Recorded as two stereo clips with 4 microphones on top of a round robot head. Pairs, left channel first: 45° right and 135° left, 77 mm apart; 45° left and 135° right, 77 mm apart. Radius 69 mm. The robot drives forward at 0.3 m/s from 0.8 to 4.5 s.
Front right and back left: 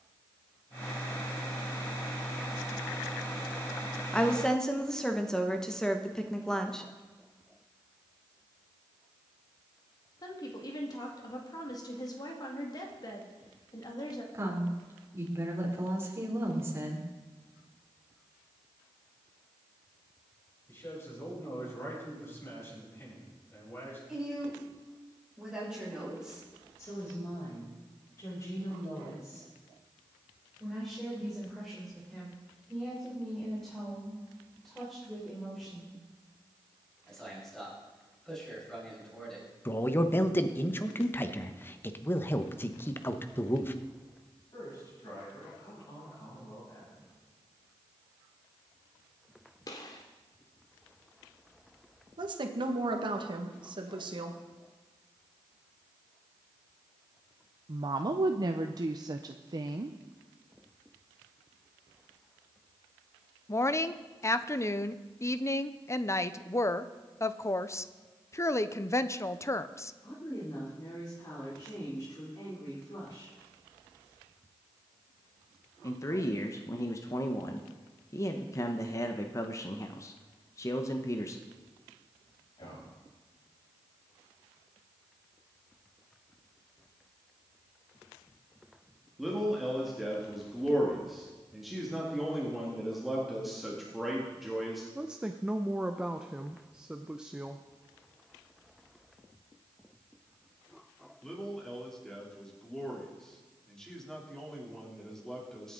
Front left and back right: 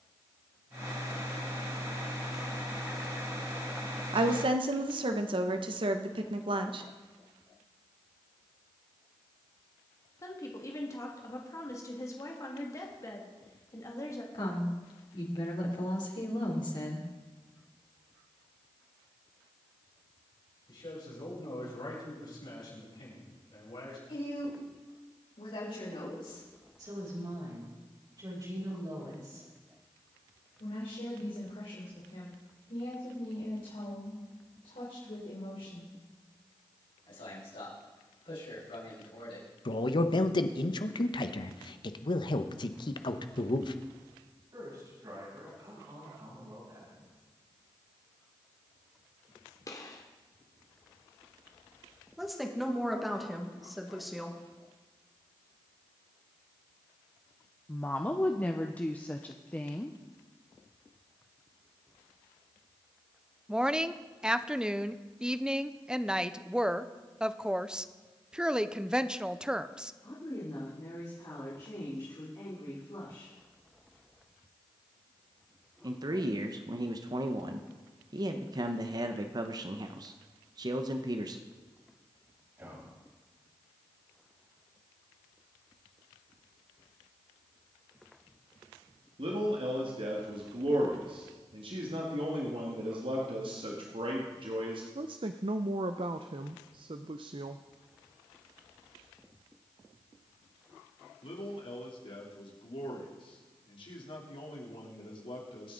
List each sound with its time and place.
4.1 s a woman speaking: 120° right, 0.9 m; by 6.8 s 125° right, 0.9 m
10.2 s a woman speaking: 5° right, 2 m
14.3 s a woman speaking: 75° left, 3.5 m
20.7 s a man speaking: 15° left, 8.5 m
24.1 s a woman speaking: 55° left, 6 m
26.8 s a woman speaking: 95° right, 7 m
30.6 s a woman speaking: 45° left, 4 m
37.1 s a man speaking: 40° left, 6 m
39.6 s a man speaking: 20° left, 0.9 m
44.5 s a man speaking: 90° right, 8 m
49.7 s a gunshot: 5° right, 1.4 m
52.2 s a woman speaking: 135° left, 1.8 m
57.7 s a woman speaking: 115° left, 0.8 m
63.5 s a woman speaking: 60° right, 0.7 m
70.0 s a woman speaking: straight ahead, 3.5 m
75.8 s a man speaking: 100° right, 0.9 m
82.6 s a man speaking: 75° right, 7 m
89.2 s a man speaking: 135° right, 1.9 m
95.0 s a woman speaking: 145° right, 0.6 m
101.2 s a man speaking: 40° left, 3.5 m